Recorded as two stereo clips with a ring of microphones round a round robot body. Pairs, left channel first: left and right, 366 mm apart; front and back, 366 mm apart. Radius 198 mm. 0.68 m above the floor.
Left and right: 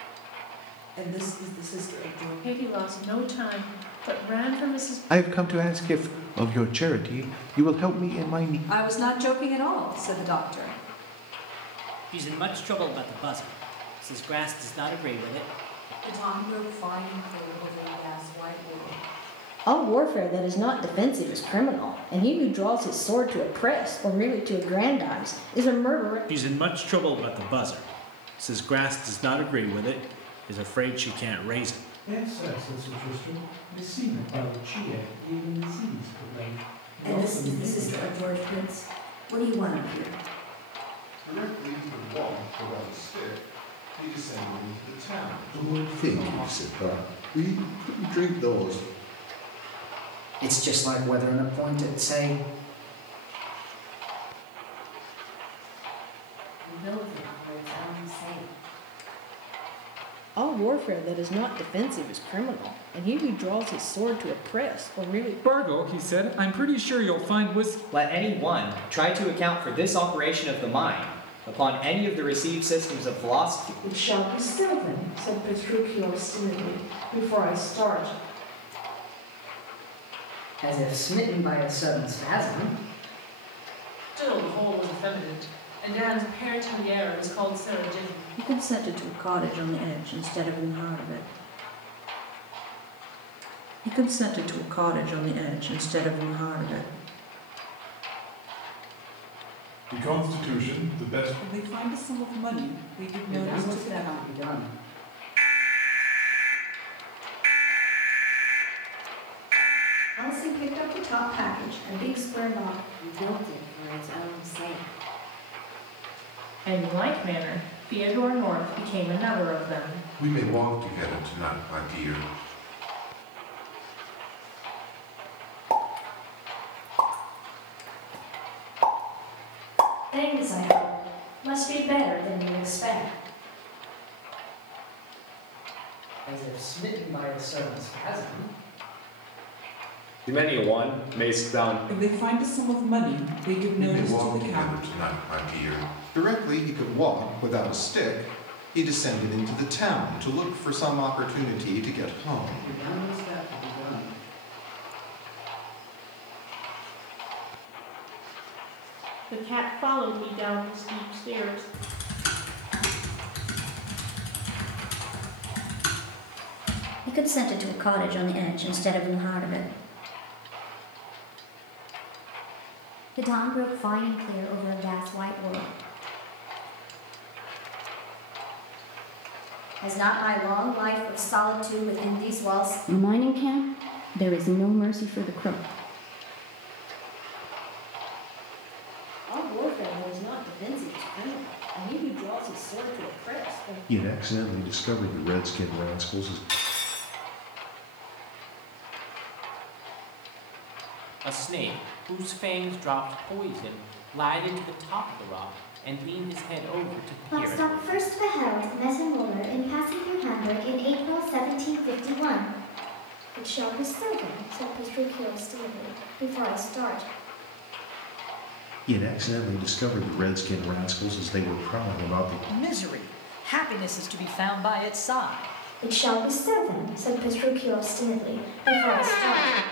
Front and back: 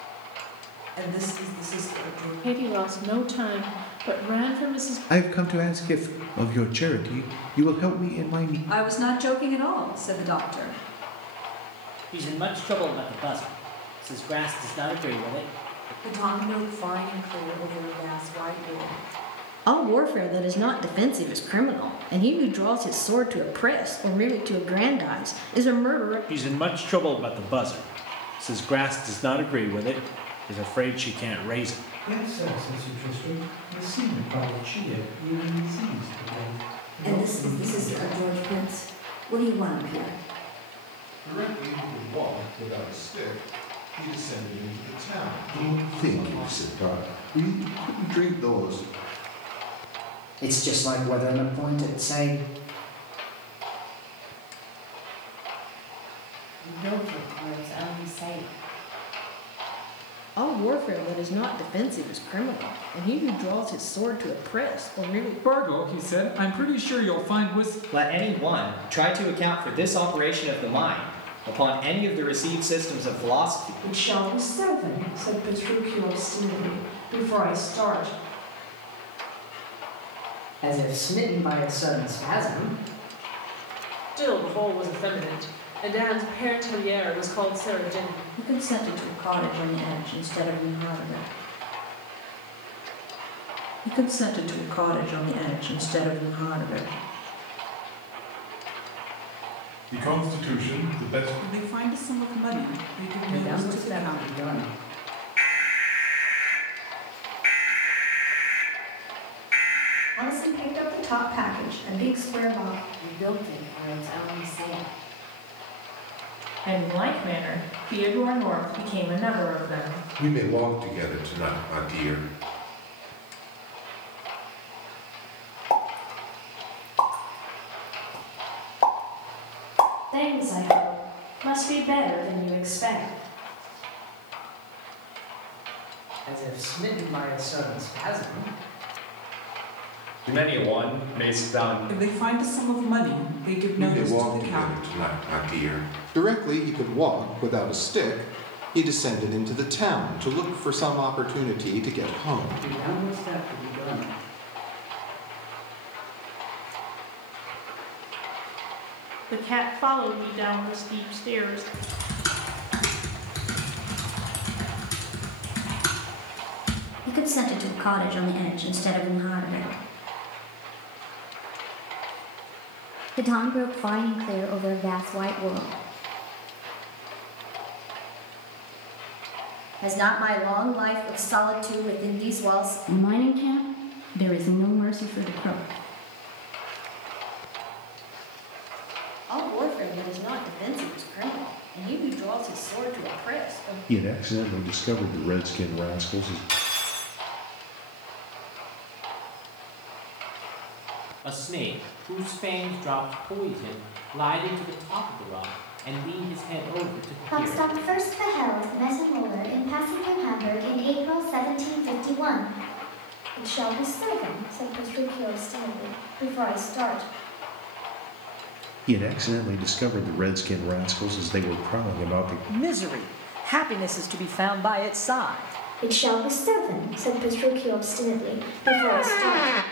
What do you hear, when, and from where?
1.0 s a woman speaking: 155° right, 2 m
2.4 s a woman speaking: 105° left, 1.2 m
5.1 s a man speaking: 5° right, 0.6 m
8.7 s a woman speaking: 50° left, 1.4 m
12.1 s a man speaking: 105° right, 0.8 m
16.0 s a woman speaking: 100° left, 3.5 m
19.7 s a woman speaking: 165° left, 0.7 m
26.3 s a man speaking: 90° right, 0.5 m
32.1 s a man speaking: 130° left, 3.5 m
37.0 s a woman speaking: 110° left, 2.5 m
41.2 s a man speaking: 115° left, 3.5 m
45.5 s a man speaking: 35° left, 1.7 m
50.4 s a man speaking: 80° right, 1.5 m
56.6 s a woman speaking: 160° left, 3.5 m
60.4 s a woman speaking: 35° right, 0.6 m
65.5 s a man speaking: 45° right, 0.6 m
67.9 s a man speaking: 170° right, 1.1 m
73.8 s a woman speaking: 145° left, 2.5 m
80.6 s a man speaking: 40° left, 1.6 m
84.2 s a woman speaking: 80° left, 2.5 m
88.4 s a woman speaking: 15° right, 1.1 m
93.8 s a woman speaking: 45° right, 1.0 m
99.9 s a man speaking: 155° right, 2 m
101.4 s a woman speaking: 155° right, 1.2 m
103.3 s a man speaking: 85° left, 3 m
105.4 s an alarm: 90° right, 2 m
110.2 s a woman speaking: 155° left, 3.5 m
113.0 s a woman speaking: 25° left, 1.5 m
116.7 s a woman speaking: 100° right, 2 m
120.2 s a man speaking: 110° left, 2.5 m
125.7 s a pop: 20° right, 1.2 m
130.1 s a woman speaking: 135° left, 3 m
136.3 s a man speaking: 165° left, 3 m
140.3 s a man speaking: 10° left, 1.5 m
141.9 s a woman speaking: 160° right, 2.0 m
143.8 s a man speaking: 115° left, 2 m
146.2 s a man speaking: 105° left, 1.3 m
152.6 s a man speaking: 125° left, 1.9 m
159.3 s a woman speaking: 165° right, 0.9 m
161.7 s typing on a keyboard: 80° left, 1.7 m
167.1 s a woman speaking: 30° left, 1.5 m
173.2 s a woman speaking: 85° left, 0.7 m
179.8 s a woman speaking: 130° left, 1.1 m
182.9 s a woman speaking: 15° left, 0.6 m
189.3 s a woman speaking: 155° left, 1.7 m
193.9 s a man speaking: 60° left, 0.6 m
196.5 s cutlery clinking: 75° left, 3.5 m
201.2 s a man speaking: 110° right, 1.0 m
207.3 s a woman speaking: 150° left, 3.5 m
213.4 s a woman speaking: 30° right, 2.5 m
218.9 s a man speaking: 125° left, 0.7 m
222.5 s a man speaking: 95° left, 0.8 m
225.8 s a woman speaking: 110° left, 2 m
228.7 s a squeak: 85° left, 0.5 m